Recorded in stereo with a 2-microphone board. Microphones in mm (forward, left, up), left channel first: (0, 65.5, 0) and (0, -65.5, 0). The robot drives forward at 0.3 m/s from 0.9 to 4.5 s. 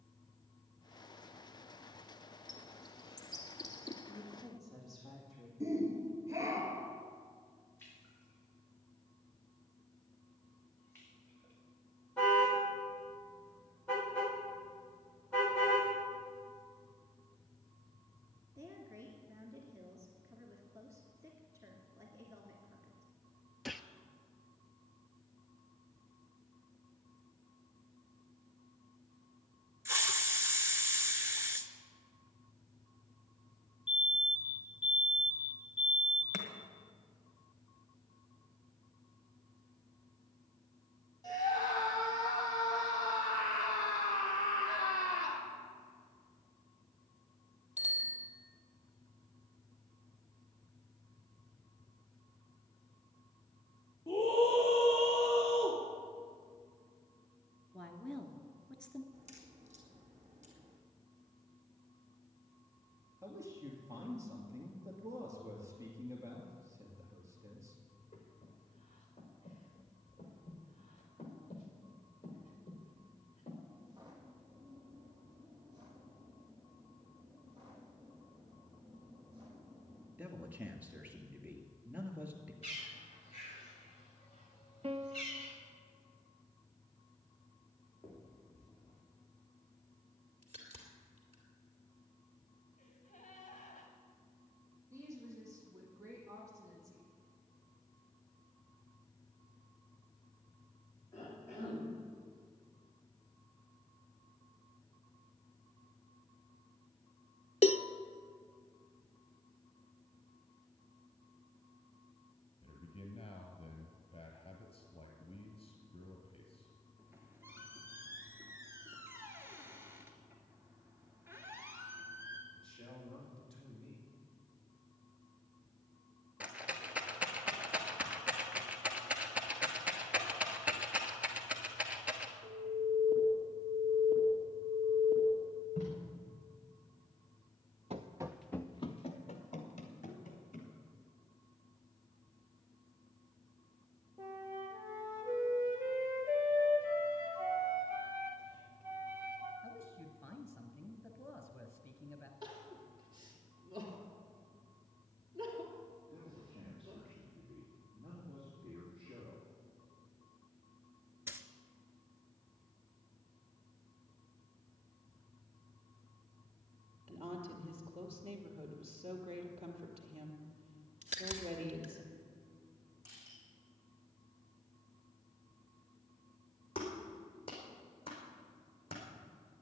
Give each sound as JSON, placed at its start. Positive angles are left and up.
{"t": 2.5, "sound": "a bird", "side_deg": 30, "distance_m": 1.5}
{"t": 4.1, "sound": "a woman speaking", "side_deg": 0, "distance_m": 5.0}
{"t": 5.6, "sound": "a shout", "side_deg": -25, "distance_m": 2.0}
{"t": 7.8, "sound": "a splash", "side_deg": 15, "distance_m": 5.0}
{"t": 12.2, "sound": "a car horn", "side_deg": 10, "distance_m": 6.0}
{"t": 18.6, "sound": "a woman speaking", "side_deg": -20, "distance_m": 1.9}
{"t": 23.6, "sound": "a gunshot", "side_deg": 0, "distance_m": 0.6}
{"t": 29.9, "sound": "a hiss", "side_deg": -20, "distance_m": 0.8}
{"t": 33.9, "sound": "a fire alarm", "side_deg": -5, "distance_m": 4.5}
{"t": 36.3, "sound": "chopping", "side_deg": -25, "distance_m": 1.5}
{"t": 41.2, "sound": "a scream", "side_deg": 30, "distance_m": 4.5}
{"t": 47.8, "sound": "a bicycle bell", "side_deg": -60, "distance_m": 2.0}
{"t": 54.1, "sound": "a scream", "side_deg": 20, "distance_m": 2.5}
{"t": 57.7, "sound": "a woman speaking", "side_deg": 5, "distance_m": 1.5}
{"t": 59.1, "sound": "a crack", "side_deg": -60, "distance_m": 2.0}
{"t": 63.2, "sound": "a man speaking", "side_deg": -25, "distance_m": 2.5}
{"t": 68.1, "sound": "breathing", "side_deg": 45, "distance_m": 3.5}
{"t": 73.8, "sound": "footsteps", "side_deg": -35, "distance_m": 3.5}
{"t": 80.2, "sound": "a man speaking", "side_deg": -10, "distance_m": 1.7}
{"t": 82.6, "sound": "a bird", "side_deg": 50, "distance_m": 6.5}
{"t": 84.8, "sound": "a piano", "side_deg": -50, "distance_m": 0.8}
{"t": 88.0, "sound": "a finger snap", "side_deg": 20, "distance_m": 5.5}
{"t": 90.4, "sound": "a crack", "side_deg": -50, "distance_m": 2.5}
{"t": 92.8, "sound": "a gasp", "side_deg": 60, "distance_m": 3.0}
{"t": 94.9, "sound": "a woman speaking", "side_deg": -25, "distance_m": 4.5}
{"t": 101.1, "sound": "a cough", "side_deg": 20, "distance_m": 5.5}
{"t": 107.6, "sound": "a cowbell", "side_deg": 55, "distance_m": 0.6}
{"t": 112.6, "sound": "a man speaking", "side_deg": 45, "distance_m": 1.6}
{"t": 117.0, "sound": "a squeak", "side_deg": -15, "distance_m": 1.4}
{"t": 122.5, "sound": "a man speaking", "side_deg": 5, "distance_m": 4.5}
{"t": 126.4, "sound": "a rattle", "side_deg": -10, "distance_m": 1.2}
{"t": 132.4, "sound": "an alarm", "side_deg": -35, "distance_m": 3.0}
{"t": 135.8, "sound": "tape being pulled", "side_deg": 50, "distance_m": 6.0}
{"t": 137.9, "sound": "running footsteps", "side_deg": -50, "distance_m": 1.0}
{"t": 144.2, "sound": "a flute", "side_deg": -15, "distance_m": 2.0}
{"t": 149.6, "sound": "a man speaking", "side_deg": 10, "distance_m": 1.1}
{"t": 152.4, "sound": "crying", "side_deg": -35, "distance_m": 2.5}
{"t": 156.1, "sound": "a man speaking", "side_deg": -40, "distance_m": 3.5}
{"t": 161.3, "sound": "a dropped coin", "side_deg": -20, "distance_m": 0.7}
{"t": 167.1, "sound": "a woman speaking", "side_deg": -50, "distance_m": 2.0}
{"t": 171.0, "sound": "a crack", "side_deg": -60, "distance_m": 1.7}
{"t": 173.1, "sound": "crushing", "side_deg": -20, "distance_m": 7.0}
{"t": 176.8, "sound": "a clap", "side_deg": 45, "distance_m": 3.5}